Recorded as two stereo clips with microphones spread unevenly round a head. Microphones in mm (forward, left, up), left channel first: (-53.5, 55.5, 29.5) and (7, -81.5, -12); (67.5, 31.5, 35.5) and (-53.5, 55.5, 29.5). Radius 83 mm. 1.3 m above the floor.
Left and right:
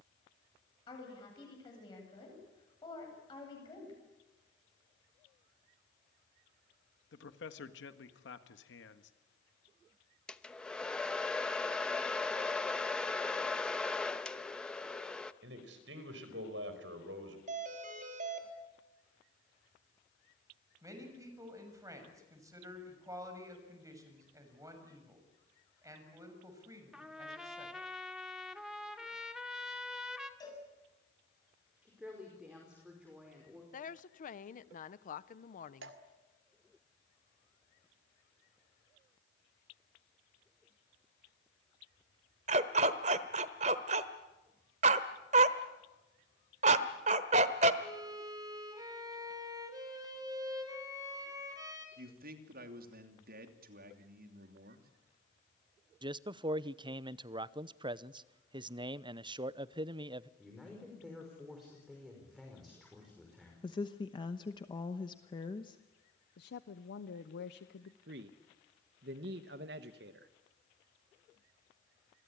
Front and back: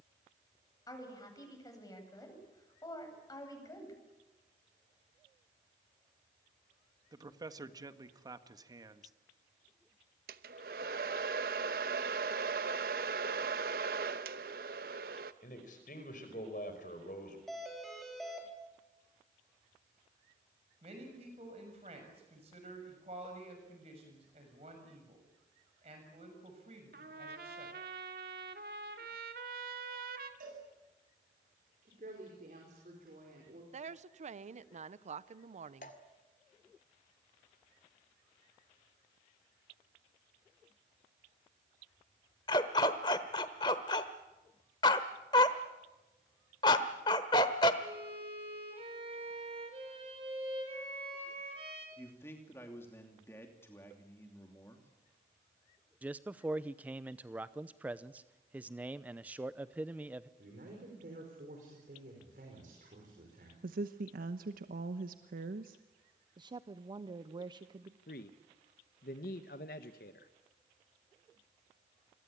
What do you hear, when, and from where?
0.9 s a woman speaking: 50° left, 9 m
7.1 s a man speaking: 110° left, 1.7 m
10.3 s a hair dryer: 170° right, 0.9 m
15.4 s a man speaking: 50° right, 5 m
17.5 s a doorbell: 100° right, 4 m
20.8 s a man speaking: 135° right, 6.5 m
26.9 s a trumpet: 160° right, 1.6 m
30.4 s a cowbell: 175° left, 9 m
31.8 s a woman speaking: 150° right, 5 m
33.7 s a woman speaking: 155° left, 0.9 m
35.8 s dripping: 55° right, 2 m
42.5 s a dog barking: 30° right, 1.1 m
47.8 s a violin: 135° right, 4.5 m
52.0 s a man speaking: 85° right, 3 m
56.0 s a man speaking: 115° right, 0.7 m
60.4 s a man speaking: 155° right, 5.5 m
63.6 s a woman speaking: 175° left, 1.0 m
66.4 s a woman speaking: 120° left, 0.8 m
68.1 s a man speaking: 35° right, 1.0 m